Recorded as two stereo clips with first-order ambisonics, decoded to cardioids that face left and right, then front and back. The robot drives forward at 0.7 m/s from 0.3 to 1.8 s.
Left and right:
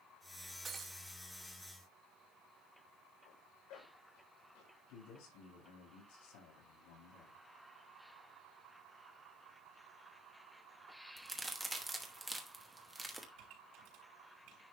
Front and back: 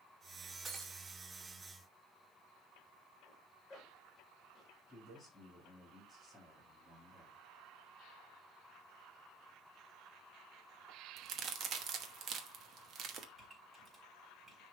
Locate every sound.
0.7 s breaking glass: 125° right, 1.0 m; by 1.1 s 150° right, 1.1 m
3.3 s a zipper: 75° left, 3.5 m
4.9 s a man speaking: 75° left, 4 m
11.2 s a crack: 165° right, 1.1 m
13.3 s a pop: 100° right, 4 m